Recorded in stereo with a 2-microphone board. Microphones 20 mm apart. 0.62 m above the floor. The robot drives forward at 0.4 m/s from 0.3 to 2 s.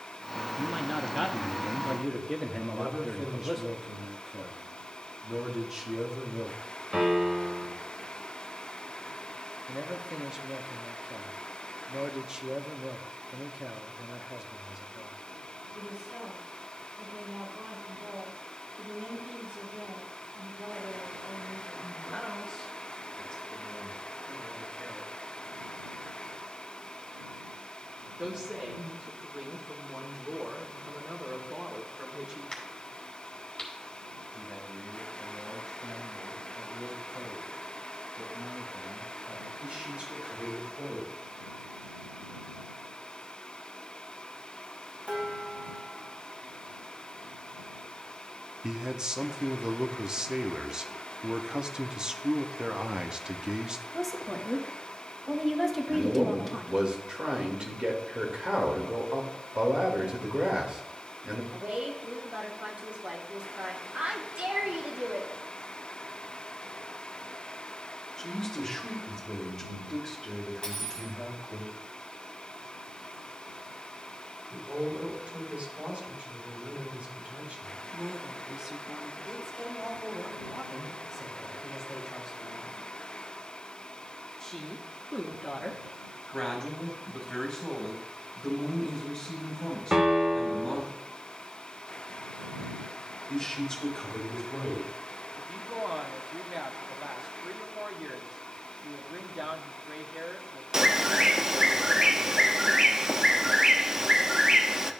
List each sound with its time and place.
0.6 s a man speaking: centre (ahead or behind), 0.7 m
2.7 s a man speaking: 25° right (ahead or behind), 1.5 m
6.9 s a piano: 30° right (ahead or behind), 2.5 m
9.7 s a man speaking: 35° right (ahead or behind), 0.7 m
15.7 s a woman speaking: 50° right (ahead or behind), 4.5 m
21.7 s a man speaking: 35° left (ahead or behind), 4.5 m
28.2 s a woman speaking: 55° right (ahead or behind), 1.4 m
32.5 s a crack: 40° left (ahead or behind), 3.5 m
34.3 s a man speaking: 10° right (ahead or behind), 3 m
39.6 s a man speaking: 65° right (ahead or behind), 4 m
45.1 s dishes clattering: 75° right (ahead or behind), 3 m
48.6 s a man speaking: 35° right (ahead or behind), 0.8 m
53.9 s a woman speaking: centre (ahead or behind), 1.3 m
55.9 s a man speaking: 50° right (ahead or behind), 2 m
61.5 s a woman speaking: 75° right (ahead or behind), 3 m
68.2 s a man speaking: 10° left (ahead or behind), 1.8 m
70.6 s cutlery clinking: 40° left (ahead or behind), 2 m
74.5 s a woman speaking: 75° right (ahead or behind), 3.5 m
77.9 s a woman speaking: 30° right (ahead or behind), 0.9 m
79.2 s a man speaking: 5° left (ahead or behind), 4 m
84.4 s a woman speaking: 20° left (ahead or behind), 1.1 m
86.3 s a man speaking: 35° left (ahead or behind), 4.5 m
89.9 s a piano: 40° right (ahead or behind), 1.5 m
93.3 s a man speaking: 25° left (ahead or behind), 2 m
95.4 s a woman speaking: 15° right (ahead or behind), 1.0 m
100.7 s a bird: 30° right (ahead or behind), 0.6 m